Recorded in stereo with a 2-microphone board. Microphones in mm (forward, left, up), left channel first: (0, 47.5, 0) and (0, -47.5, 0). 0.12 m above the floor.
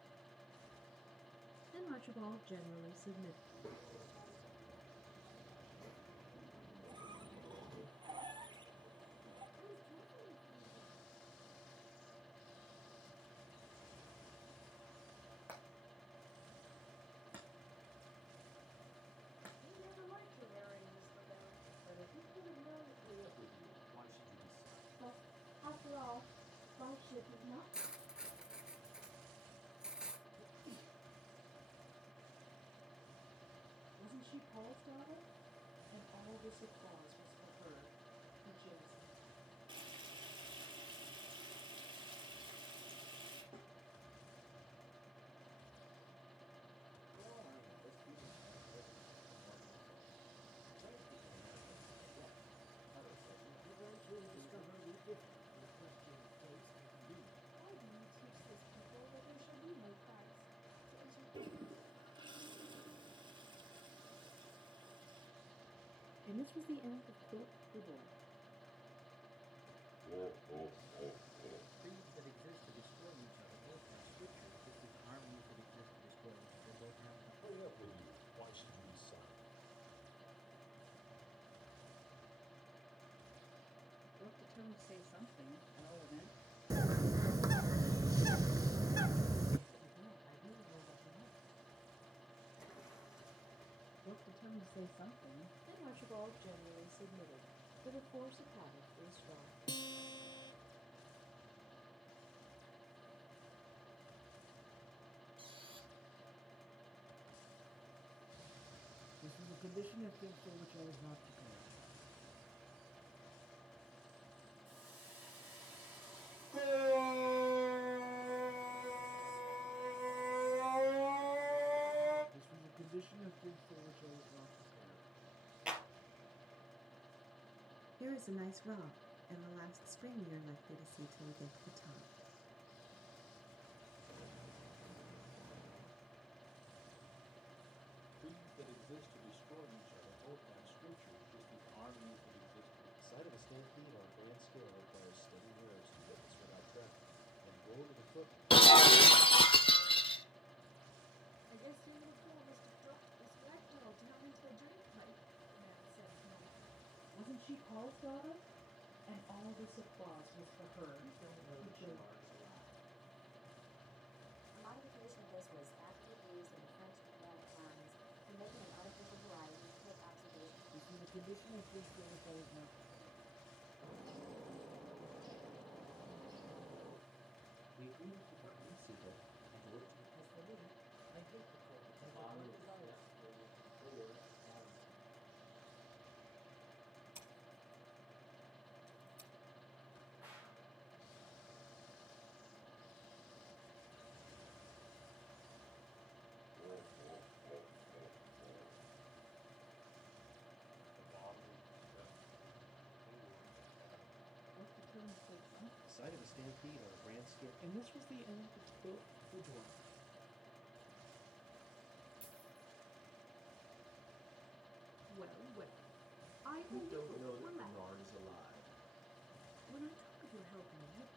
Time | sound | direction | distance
1.7 | a woman speaking | 10° left (ahead or behind) | 1.2 m
3.4 | a child speaking | centre (ahead or behind) | 4.5 m
6.8 | a squeak | 60° right (ahead or behind) | 0.7 m
9.6 | a woman speaking | 20° right (ahead or behind) | 7.5 m
15.5 | hammering | 20° right (ahead or behind) | 5 m
19.6 | a woman speaking | 15° right (ahead or behind) | 6 m
23.0 | a man speaking | 30° right (ahead or behind) | 6.5 m
25.0 | a woman speaking | 50° right (ahead or behind) | 7.5 m
27.7 | cutlery clinking | 5° right (ahead or behind) | 1.3 m
30.4 | a sneeze | 55° right (ahead or behind) | 3 m
34.0 | a woman speaking | 60° right (ahead or behind) | 4 m
39.7 | frying | 60° right (ahead or behind) | 3.5 m
43.5 | a snare drum | 70° right (ahead or behind) | 3.5 m
47.2 | a man speaking | 40° right (ahead or behind) | 4.5 m
53.6 | a man speaking | 15° left (ahead or behind) | 1.8 m
57.6 | a woman speaking | 55° right (ahead or behind) | 5 m
61.3 | a toilet flushing | 60° right (ahead or behind) | 1.2 m
66.2 | a woman speaking | 20° right (ahead or behind) | 3 m
70.0 | laughter | 15° left (ahead or behind) | 2.5 m
71.8 | a man speaking | 25° right (ahead or behind) | 2 m
77.4 | a man speaking | 60° left (ahead or behind) | 3.5 m
84.2 | a woman speaking | centre (ahead or behind) | 2.5 m
86.7 | a bird | 40° right (ahead or behind) | 0.5 m
89.7 | a man speaking | 15° left (ahead or behind) | 4 m
92.6 | an explosion | 5° right (ahead or behind) | 4 m
94.0 | a woman speaking | 45° left (ahead or behind) | 2 m
95.7 | a woman speaking | 25° right (ahead or behind) | 3 m
99.7 | a guitar | 55° left (ahead or behind) | 0.5 m
105.4 | a squeak | 70° right (ahead or behind) | 2.5 m
109.2 | a man speaking | 20° right (ahead or behind) | 1.3 m
114.7 | a hiss | 20° right (ahead or behind) | 8.5 m
116.5 | a shout | 10° right (ahead or behind) | 7.5 m
122.3 | a man speaking | 10° right (ahead or behind) | 1.4 m
125.7 | a clap | 10° right (ahead or behind) | 2.5 m
128.0 | a woman speaking | 35° right (ahead or behind) | 1.8 m
134.1 | an explosion | 20° right (ahead or behind) | 6.5 m
138.2 | a man speaking | centre (ahead or behind) | 4 m
143.0 | a man speaking | 60° left (ahead or behind) | 3 m
148.5 | breaking glass | 80° left | 0.8 m
151.5 | a woman speaking | 45° right (ahead or behind) | 1.9 m
157.1 | a woman speaking | centre (ahead or behind) | 4 m
161.0 | a man speaking | 15° right (ahead or behind) | 7.5 m
164.5 | a woman speaking | 5° right (ahead or behind) | 6.5 m
170.7 | a man speaking | 40° left (ahead or behind) | 1.9 m
173.8 | a bird | 50° right (ahead or behind) | 4.5 m
177.8 | a man speaking | 25° right (ahead or behind) | 4 m
180.1 | a man speaking | 30° right (ahead or behind) | 8 m
181.9 | a man speaking | 30° right (ahead or behind) | 4 m
187.2 | scissors | 25° right (ahead or behind) | 3 m
190.2 | a gunshot | 20° right (ahead or behind) | 3.5 m
196.6 | laughter | 15° right (ahead or behind) | 7 m
200.8 | a man speaking | 45° right (ahead or behind) | 8.5 m
204.5 | a woman speaking | 45° left (ahead or behind) | 2.5 m
205.9 | a man speaking | 10° right (ahead or behind) | 3 m
207.6 | a woman speaking | 5° right (ahead or behind) | 2.5 m
212.2 | a dropped coin | 75° right (ahead or behind) | 4 m
215.1 | a woman speaking | 15° right (ahead or behind) | 1.6 m
216.7 | a man speaking | 40° right (ahead or behind) | 6 m
219.7 | a woman speaking | 15° right (ahead or behind) | 1.4 m